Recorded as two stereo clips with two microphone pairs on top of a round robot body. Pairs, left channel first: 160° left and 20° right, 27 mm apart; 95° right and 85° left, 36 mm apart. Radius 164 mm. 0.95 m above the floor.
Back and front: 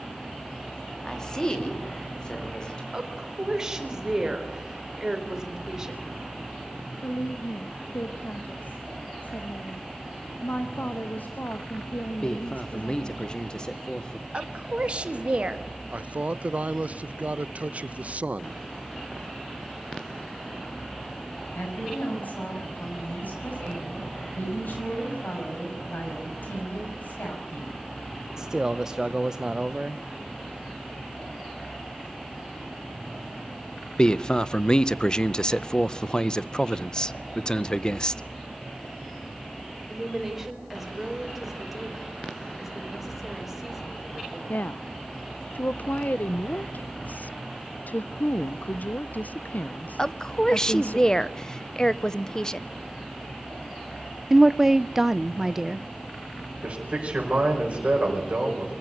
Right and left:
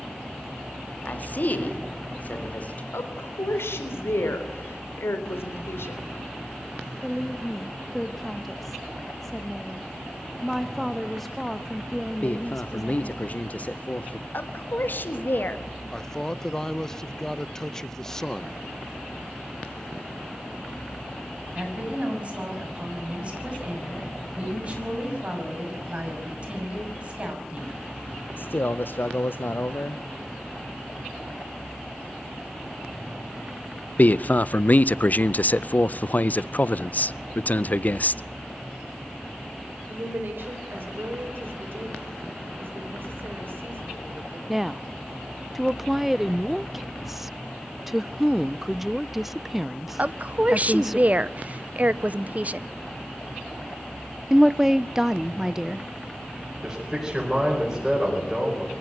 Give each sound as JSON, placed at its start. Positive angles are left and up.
{"t": 1.1, "sound": "a woman speaking", "azimuth_deg": -130, "distance_m": 3.0}
{"t": 2.9, "sound": "a woman speaking", "azimuth_deg": -90, "distance_m": 3.5}
{"t": 7.0, "sound": "a woman speaking", "azimuth_deg": -175, "distance_m": 1.0}
{"t": 12.2, "sound": "a man speaking", "azimuth_deg": -135, "distance_m": 1.0}
{"t": 14.3, "sound": "a woman speaking", "azimuth_deg": -55, "distance_m": 2.0}
{"t": 15.9, "sound": "a man speaking", "azimuth_deg": -15, "distance_m": 0.8}
{"t": 21.5, "sound": "a woman speaking", "azimuth_deg": 150, "distance_m": 6.5}
{"t": 28.4, "sound": "a man speaking", "azimuth_deg": -70, "distance_m": 0.8}
{"t": 34.0, "sound": "a man speaking", "azimuth_deg": -130, "distance_m": 0.6}
{"t": 39.9, "sound": "a woman speaking", "azimuth_deg": 60, "distance_m": 5.0}
{"t": 44.5, "sound": "a woman speaking", "azimuth_deg": 170, "distance_m": 0.5}
{"t": 50.0, "sound": "a woman speaking", "azimuth_deg": 80, "distance_m": 0.9}
{"t": 54.3, "sound": "a woman speaking", "azimuth_deg": 20, "distance_m": 0.7}
{"t": 56.6, "sound": "a man speaking", "azimuth_deg": 15, "distance_m": 5.0}